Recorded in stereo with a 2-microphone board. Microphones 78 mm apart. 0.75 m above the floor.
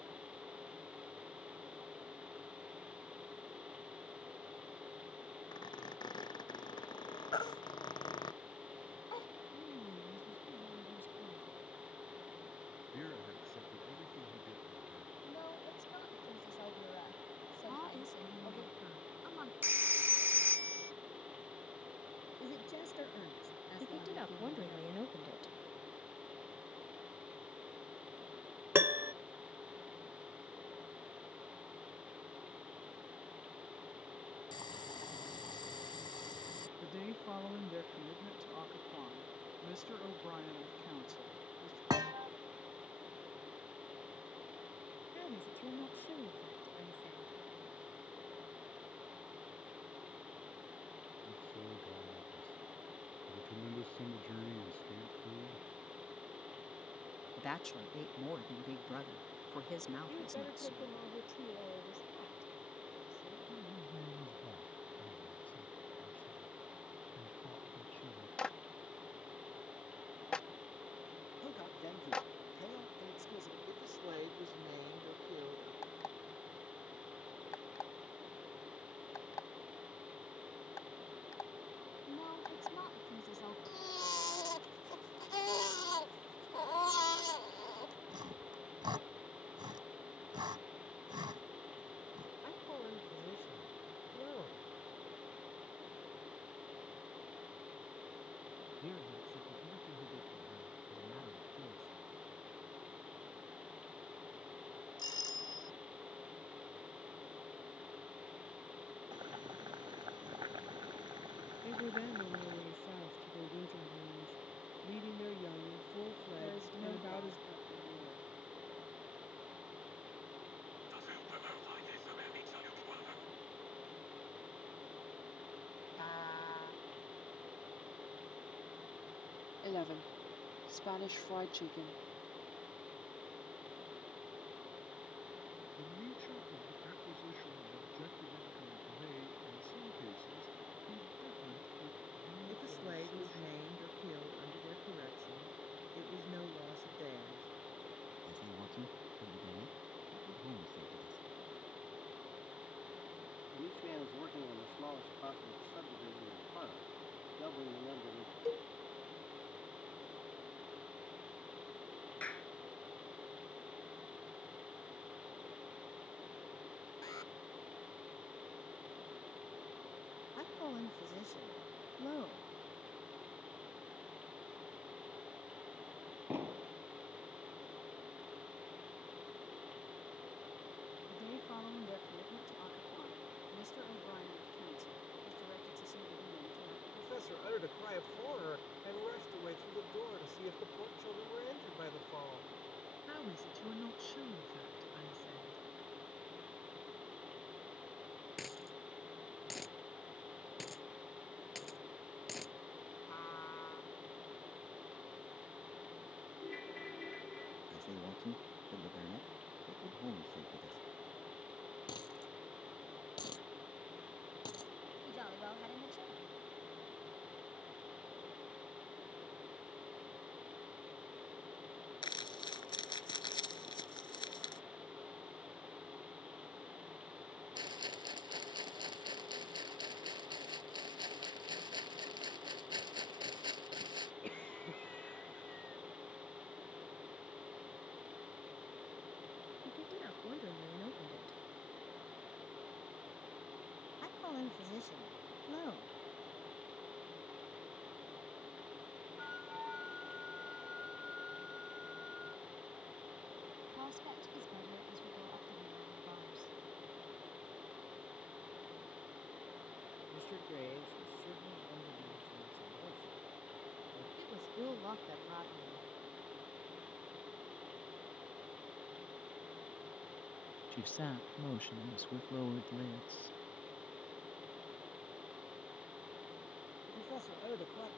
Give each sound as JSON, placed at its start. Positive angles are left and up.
{"t": 5.5, "sound": "a squeak", "side_deg": 70}
{"t": 7.3, "sound": "a baby crying", "side_deg": 85}
{"t": 9.5, "sound": "a woman speaking", "side_deg": 25}
{"t": 12.9, "sound": "a man speaking", "side_deg": 5}
{"t": 15.2, "sound": "a woman speaking", "side_deg": 60}
{"t": 17.7, "sound": "a woman speaking", "side_deg": -5}
{"t": 19.6, "sound": "a phone ringing", "side_deg": -30}
{"t": 22.4, "sound": "a woman speaking", "side_deg": 50}
{"t": 23.8, "sound": "a woman speaking", "side_deg": -5}
{"t": 28.8, "sound": "a piano", "side_deg": -30}
{"t": 34.5, "sound": "boiling", "side_deg": 75}
{"t": 36.8, "sound": "a woman speaking", "side_deg": -10}
{"t": 41.9, "sound": "a thud", "side_deg": -55}
{"t": 45.1, "sound": "a woman speaking", "side_deg": 25}
{"t": 51.2, "sound": "a man speaking", "side_deg": 15}
{"t": 57.4, "sound": "a woman speaking", "side_deg": 5}
{"t": 60.1, "sound": "a woman speaking", "side_deg": 35}
{"t": 63.5, "sound": "a man speaking", "side_deg": 20}
{"t": 68.4, "sound": "a clap", "side_deg": 10}
{"t": 71.4, "sound": "a man speaking", "side_deg": 45}
{"t": 73.7, "sound": "a woman speaking", "side_deg": -70}
{"t": 75.8, "sound": "an alarm clock", "side_deg": 45}
{"t": 82.1, "sound": "a woman speaking", "side_deg": 55}
{"t": 83.7, "sound": "a baby crying", "side_deg": 65}
{"t": 88.1, "sound": "sawing", "side_deg": -75}
{"t": 92.4, "sound": "a woman speaking", "side_deg": 30}
{"t": 98.8, "sound": "a man speaking", "side_deg": 0}
{"t": 105.0, "sound": "a doorbell", "side_deg": 70}
{"t": 109.1, "sound": "boiling", "side_deg": -75}
{"t": 111.6, "sound": "a woman speaking", "side_deg": 30}
{"t": 116.4, "sound": "a woman speaking", "side_deg": 35}
{"t": 120.9, "sound": "whispering", "side_deg": -35}
{"t": 126.0, "sound": "a trumpet", "side_deg": 75}
{"t": 129.6, "sound": "a woman speaking", "side_deg": 70}
{"t": 135.8, "sound": "a man speaking", "side_deg": 15}
{"t": 142.5, "sound": "a woman speaking", "side_deg": -35}
{"t": 148.2, "sound": "a man speaking", "side_deg": -75}
{"t": 153.5, "sound": "a man speaking", "side_deg": 25}
{"t": 158.4, "sound": "a cowbell", "side_deg": 5}
{"t": 162.2, "sound": "a clap", "side_deg": 15}
{"t": 167.0, "sound": "an alarm", "side_deg": 50}
{"t": 170.4, "sound": "a woman speaking", "side_deg": 40}
{"t": 176.3, "sound": "an explosion", "side_deg": -30}
{"t": 181.1, "sound": "a woman speaking", "side_deg": 45}
{"t": 186.9, "sound": "a man speaking", "side_deg": 45}
{"t": 193.1, "sound": "a woman speaking", "side_deg": 5}
{"t": 198.4, "sound": "a dropped coin", "side_deg": 0}
{"t": 203.1, "sound": "a trumpet", "side_deg": 35}
{"t": 206.4, "sound": "a ringtone", "side_deg": 5}
{"t": 207.7, "sound": "a man speaking", "side_deg": 10}
{"t": 211.9, "sound": "a dropped coin", "side_deg": 70}
{"t": 215.0, "sound": "a woman speaking", "side_deg": -10}
{"t": 222.0, "sound": "crumpling", "side_deg": 80}
{"t": 227.6, "sound": "a rattle", "side_deg": -75}
{"t": 234.2, "sound": "a cough", "side_deg": 15}
{"t": 239.7, "sound": "a woman speaking", "side_deg": 10}
{"t": 244.0, "sound": "a woman speaking", "side_deg": 35}
{"t": 249.2, "sound": "a flute", "side_deg": -10}
{"t": 253.6, "sound": "a woman speaking", "side_deg": -80}
{"t": 260.1, "sound": "a man speaking", "side_deg": 25}
{"t": 264.2, "sound": "a woman speaking", "side_deg": -50}
{"t": 270.7, "sound": "a woman speaking", "side_deg": 20}
{"t": 276.9, "sound": "a man speaking", "side_deg": 50}